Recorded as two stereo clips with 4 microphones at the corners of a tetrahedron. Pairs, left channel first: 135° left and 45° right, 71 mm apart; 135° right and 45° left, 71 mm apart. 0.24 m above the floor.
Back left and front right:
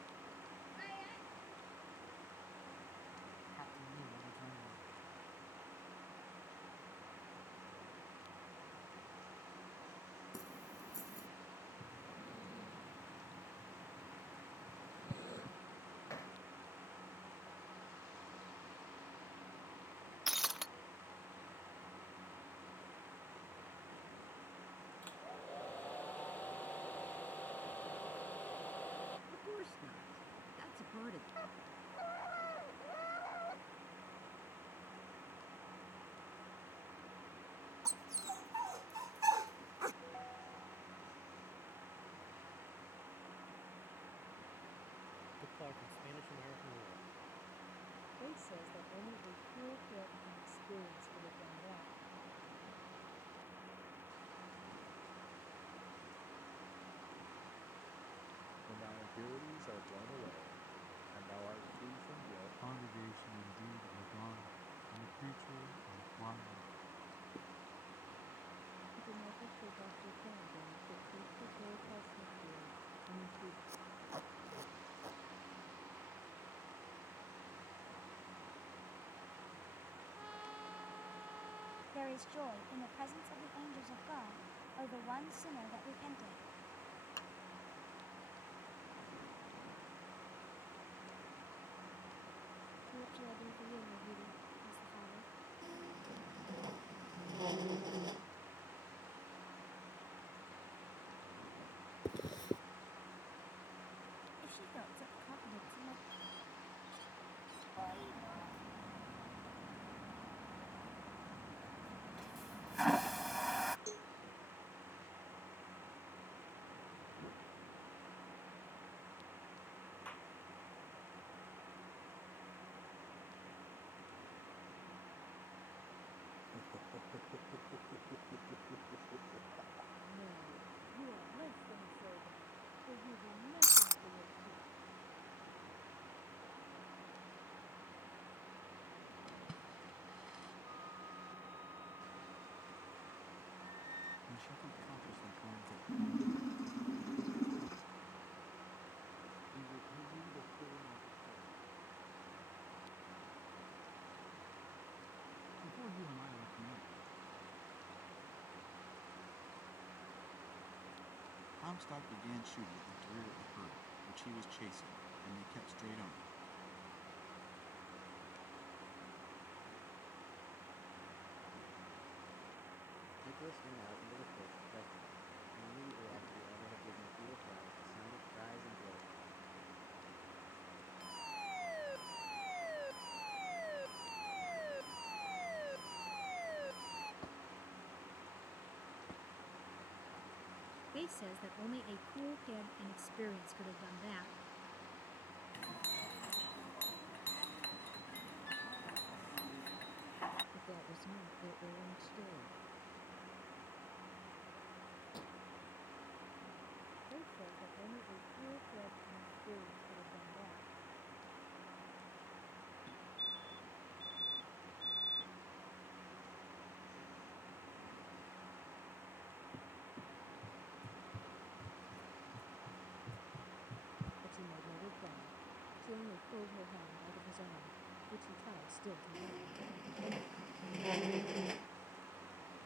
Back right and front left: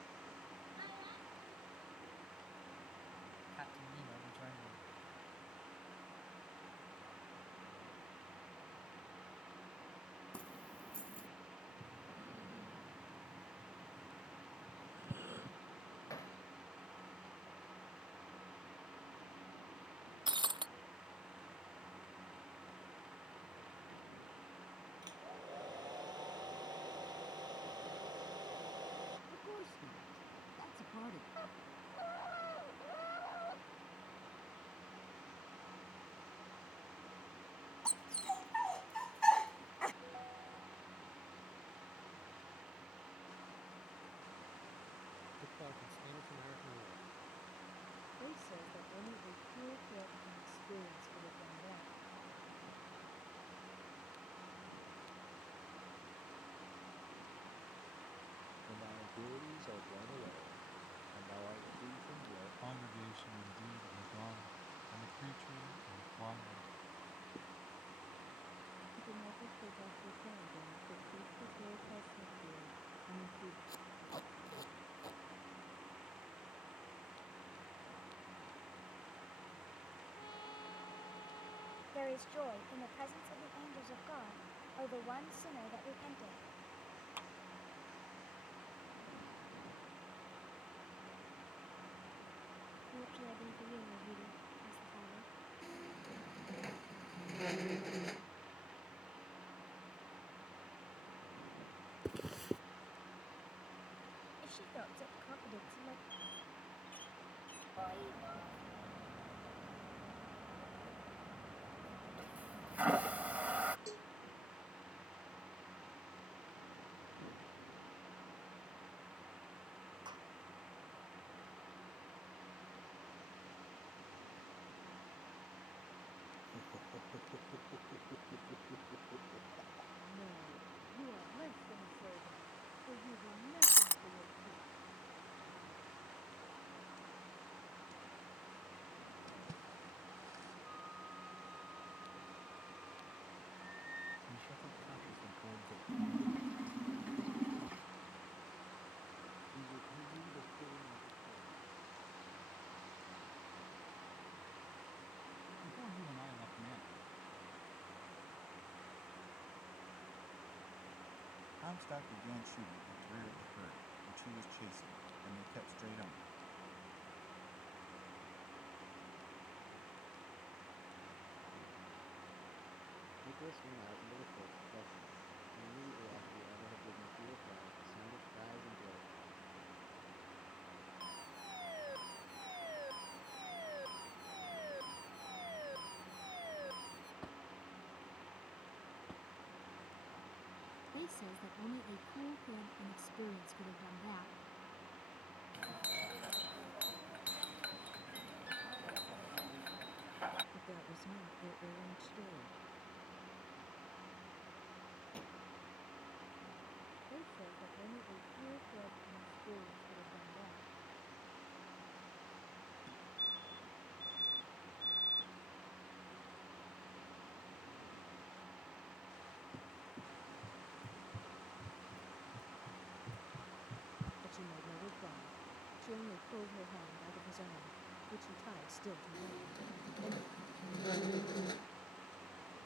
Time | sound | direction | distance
0.8 | a child speaking | 50° left | ?
3.5 | a man speaking | 130° left | ?
10.3 | keys jangling | 155° left | ?
11.8 | breathing | 100° left | ?
16.1 | hammering | straight behind | ?
20.3 | breaking glass | 40° left | ?
25.0 | a hair dryer | 70° left | ?
29.3 | a woman speaking | 125° right | ?
31.4 | a scream | 175° left | ?
37.9 | a dog barking | 60° right | ?
40.0 | a ringtone | 65° left | ?
45.4 | a man speaking | 70° left | ?
48.2 | a woman speaking | 175° right | ?
58.7 | a man speaking | 40° left | ?
62.6 | a man speaking | 135° left | ?
67.3 | a zipper | 145° left | ?
69.0 | a woman speaking | 15° right | ?
73.7 | tape being pulled | 95° right | ?
80.2 | a trumpet | 120° right | ?
81.9 | a woman speaking | 100° right | ?
87.2 | a clap | 105° left | ?
92.9 | a woman speaking | 125° left | ?
95.6 | a squeak | 45° right | ?
102.0 | a zipper | 135° left | ?
104.4 | a woman speaking | 165° left | ?
106.1 | a squeak | 65° right | ?
107.8 | a toilet flushing | 45° left | ?
113.9 | a cowbell | 5° left | ?
120.0 | a gunshot | 60° left | ?
126.5 | laughter | 95° right | ?
130.0 | a woman speaking | 60° right | ?
133.6 | breaking glass | 75° right | ?
139.3 | a splash | 30° left | ?
140.7 | a flute | 30° right | ?
144.3 | a man speaking | 45° left | ?
145.9 | a splash | 110° left | ?
149.5 | a man speaking | 115° right | ?
155.6 | a man speaking | 30° right | ?
161.6 | a man speaking | 40° left | ?
173.2 | a man speaking | 50° left | ?
181.0 | a fire alarm | 35° left | ?
187.2 | a drawer | 135° left | ?
190.9 | a woman speaking | 130° right | ?
195.5 | a clink | 100° left | ?
200.5 | a woman speaking | 140° left | ?
205.1 | a pop | 150° left | ?
207.1 | a woman speaking | 155° right | ?
212.9 | a fire alarm | 65° left | ?
219.5 | a cupboard door | 10° left | ?
224.2 | a woman speaking | 50° right | ?
229.1 | a squeak | 125° right | ?